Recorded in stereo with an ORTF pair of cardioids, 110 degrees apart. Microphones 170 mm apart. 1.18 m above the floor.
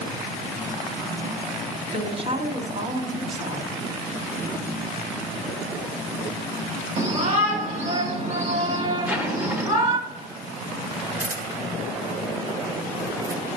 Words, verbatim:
So the shadow was all on her side.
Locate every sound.
1.9 s a woman speaking: 40° right, 2 m
7.0 s a shout: 45° right, 2.5 m
9.0 s a zipper: 10° right, 1.4 m
11.2 s a camera shutter: 60° right, 3.5 m